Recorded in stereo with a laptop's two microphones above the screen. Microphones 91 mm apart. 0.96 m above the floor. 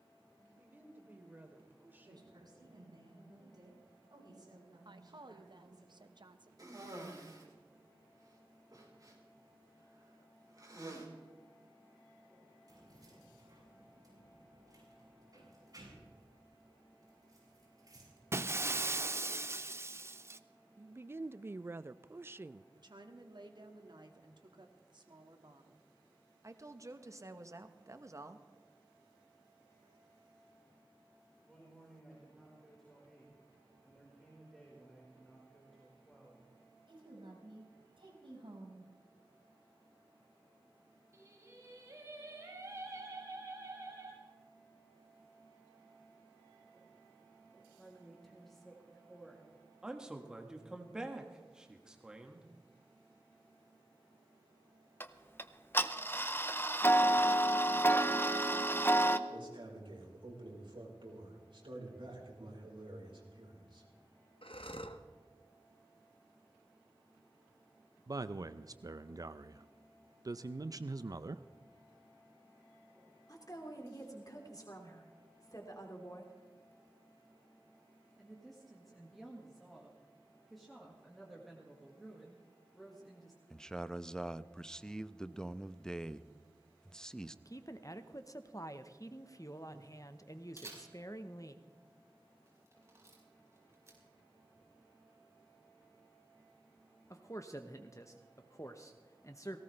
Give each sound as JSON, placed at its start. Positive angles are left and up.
{"t": 0.4, "sound": "a woman speaking", "side_deg": -20, "distance_m": 3.0}
{"t": 2.0, "sound": "a woman speaking", "side_deg": -50, "distance_m": 8.5}
{"t": 4.8, "sound": "a woman speaking", "side_deg": -55, "distance_m": 1.1}
{"t": 6.6, "sound": "a cough", "side_deg": -45, "distance_m": 4.0}
{"t": 12.7, "sound": "keys jangling", "side_deg": -45, "distance_m": 7.5}
{"t": 18.3, "sound": "breaking glass", "side_deg": -30, "distance_m": 0.6}
{"t": 20.8, "sound": "a woman speaking", "side_deg": -25, "distance_m": 0.5}
{"t": 22.8, "sound": "a woman speaking", "side_deg": -55, "distance_m": 1.9}
{"t": 26.4, "sound": "a woman speaking", "side_deg": -35, "distance_m": 0.9}
{"t": 31.4, "sound": "a man speaking", "side_deg": 5, "distance_m": 4.5}
{"t": 36.9, "sound": "a woman speaking", "side_deg": -70, "distance_m": 5.5}
{"t": 41.1, "sound": "singing", "side_deg": -35, "distance_m": 5.0}
{"t": 47.8, "sound": "a woman speaking", "side_deg": 0, "distance_m": 1.5}
{"t": 49.8, "sound": "a man speaking", "side_deg": -10, "distance_m": 1.7}
{"t": 55.0, "sound": "ticking", "side_deg": 25, "distance_m": 0.7}
{"t": 59.3, "sound": "a man speaking", "side_deg": -70, "distance_m": 4.0}
{"t": 64.4, "sound": "breathing", "side_deg": 80, "distance_m": 0.8}
{"t": 68.1, "sound": "a man speaking", "side_deg": -45, "distance_m": 0.5}
{"t": 73.3, "sound": "a woman speaking", "side_deg": 40, "distance_m": 2.0}
{"t": 78.2, "sound": "a woman speaking", "side_deg": 0, "distance_m": 1.7}
{"t": 83.5, "sound": "a man speaking", "side_deg": 5, "distance_m": 0.7}
{"t": 87.5, "sound": "a woman speaking", "side_deg": 40, "distance_m": 0.9}
{"t": 90.6, "sound": "a camera shutter", "side_deg": -35, "distance_m": 5.0}
{"t": 97.1, "sound": "a man speaking", "side_deg": 35, "distance_m": 0.9}